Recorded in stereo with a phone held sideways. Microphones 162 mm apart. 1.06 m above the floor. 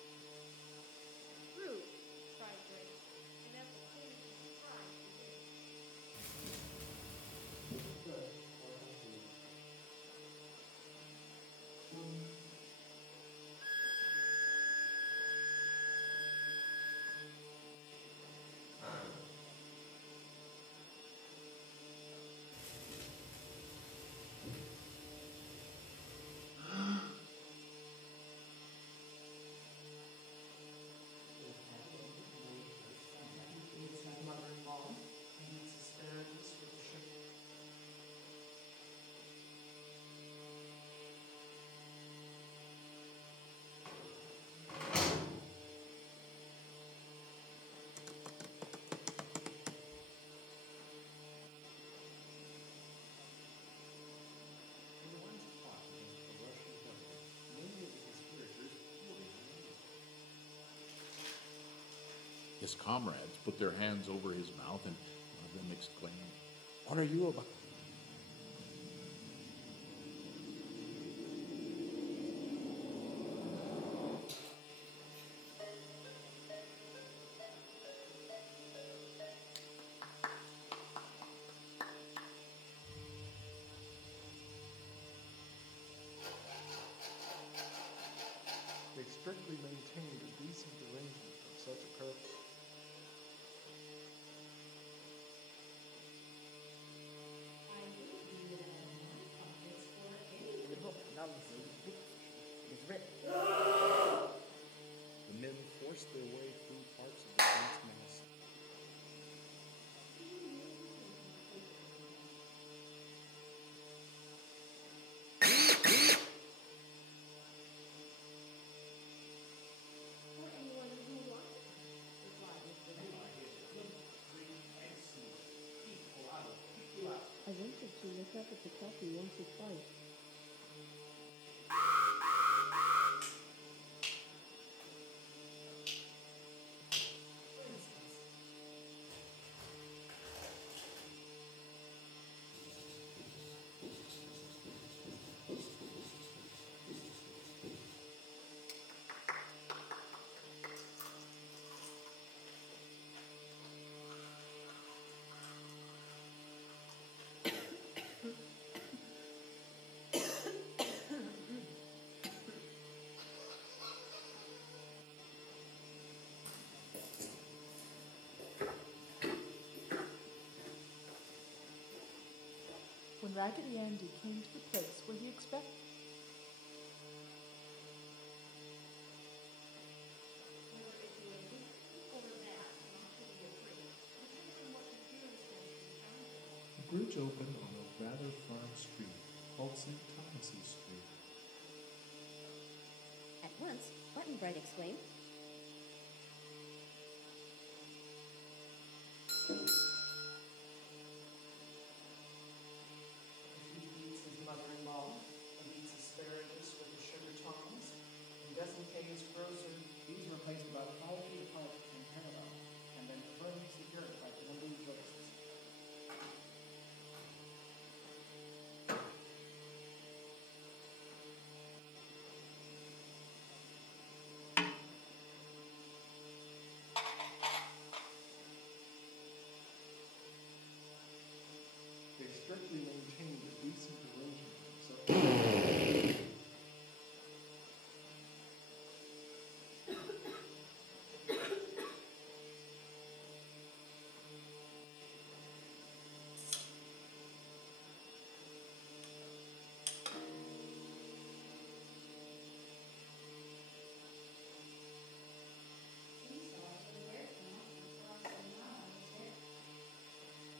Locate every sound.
1.6 s a woman speaking: 15° right (ahead or behind), 0.9 m; by 5.5 s 65° right (ahead or behind), 3.5 m
6.1 s a thud: 10° left (ahead or behind), 4.5 m
8.0 s a man speaking: 35° left (ahead or behind), 3 m
11.9 s a piano: 60° right (ahead or behind), 6.5 m
13.6 s a violin: 30° right (ahead or behind), 0.6 m
18.8 s breathing: 5° left (ahead or behind), 8.5 m
22.5 s a thud: 20° left (ahead or behind), 8.5 m
26.6 s a gasp: 35° right (ahead or behind), 1.5 m
31.4 s a man speaking: 75° right (ahead or behind), 5 m
33.3 s a woman speaking: 20° right (ahead or behind), 8.5 m
43.9 s a rattle: 5° left (ahead or behind), 3.5 m
48.0 s typing on a keyboard: 5° right (ahead or behind), 0.5 m
49.9 s a door slam: 75° right (ahead or behind), 7.5 m
55.0 s a man speaking: 45° right (ahead or behind), 2 m
60.8 s crumpling: 50° right (ahead or behind), 6 m
62.6 s a man speaking: 35° left (ahead or behind), 0.5 m
67.5 s a whoosh: 35° left (ahead or behind), 2 m
74.3 s keys jangling: 50° right (ahead or behind), 8.5 m
75.6 s a ringtone: 30° left (ahead or behind), 5.5 m
79.5 s a clap: 40° left (ahead or behind), 1.3 m
82.8 s an explosion: 75° right (ahead or behind), 4 m
86.2 s an alarm clock: 60° left (ahead or behind), 4 m
89.0 s a man speaking: 20° right (ahead or behind), 1.0 m
92.2 s a cowbell: 15° right (ahead or behind), 4.5 m
97.7 s a woman speaking: 85° right, 7.5 m
100.6 s a man speaking: 10° left (ahead or behind), 1.0 m
103.2 s a scream: 65° right (ahead or behind), 4 m
105.3 s a man speaking: 70° left (ahead or behind), 0.6 m
107.4 s a clap: 85° right, 1.0 m
110.2 s a woman speaking: 55° right (ahead or behind), 8 m
115.4 s a drill: 80° right, 0.6 m
120.4 s a woman speaking: 60° left (ahead or behind), 1.8 m
122.9 s a man speaking: 20° right (ahead or behind), 6.5 m
127.5 s a woman speaking: 30° right (ahead or behind), 0.7 m
131.7 s an alarm: 15° right (ahead or behind), 1.9 m
133.2 s a finger snap: 5° left (ahead or behind), 7.5 m
137.6 s a woman speaking: 80° right, 7.5 m
139.1 s a crack: 20° right (ahead or behind), 6.5 m
142.5 s writing: 45° right (ahead or behind), 8.5 m
148.7 s a clap: 80° left, 2.5 m
150.8 s chewing: 45° left (ahead or behind), 1.5 m
157.4 s a cough: 5° right (ahead or behind), 1.8 m
163.2 s a squeak: 15° right (ahead or behind), 8.5 m
166.4 s footsteps: 45° right (ahead or behind), 1.5 m; by 172.8 s 80° right, 7.5 m
173.2 s a woman speaking: 25° left (ahead or behind), 0.7 m
174.7 s a dropped coin: 60° right (ahead or behind), 1.4 m
180.7 s a woman speaking: 60° right (ahead or behind), 3.5 m
186.8 s a man speaking: 55° left (ahead or behind), 1.2 m
193.4 s a woman speaking: 50° left (ahead or behind), 0.7 m
199.3 s a doorbell: 80° left, 2 m
203.5 s a woman speaking: 40° left (ahead or behind), 5 m
210.1 s a man speaking: 55° left (ahead or behind), 1.9 m
216.1 s a cupboard door: 20° right (ahead or behind), 7 m
218.9 s a door slam: 65° left (ahead or behind), 1.2 m
224.6 s a snare drum: 15° left (ahead or behind), 0.9 m
227.0 s dishes clattering: 35° left (ahead or behind), 1.1 m
232.2 s a man speaking: 55° left (ahead or behind), 2.0 m
235.1 s a drill: 65° right (ahead or behind), 1.5 m
239.8 s a cough: 10° left (ahead or behind), 1.3 m
246.4 s a pop: 45° right (ahead or behind), 1.5 m
250.1 s a guitar: 60° left (ahead or behind), 0.9 m
256.2 s a woman speaking: 25° right (ahead or behind), 5 m
258.2 s chopping: 70° left (ahead or behind), 3 m